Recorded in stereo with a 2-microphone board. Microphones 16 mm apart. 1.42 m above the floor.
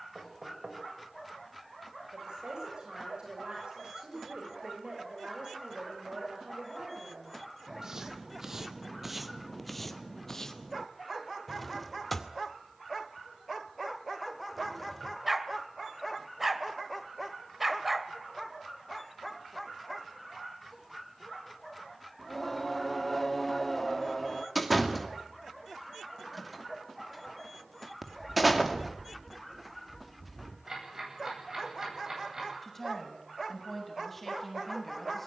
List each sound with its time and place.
0.1 s knocking: 60° right (ahead or behind), 5.5 m
2.1 s a woman speaking: 75° right (ahead or behind), 6.5 m
7.7 s footsteps: 40° right (ahead or behind), 2.5 m; by 10.9 s 35° left (ahead or behind), 2 m
11.5 s a drawer: 10° left (ahead or behind), 2 m
15.3 s a dog barking: 10° right (ahead or behind), 1.9 m
22.2 s singing: 15° left (ahead or behind), 1.8 m
24.6 s a door slam: centre (ahead or behind), 2.5 m
30.7 s ticking: 40° right (ahead or behind), 9.5 m
32.6 s a woman speaking: 10° left (ahead or behind), 8.5 m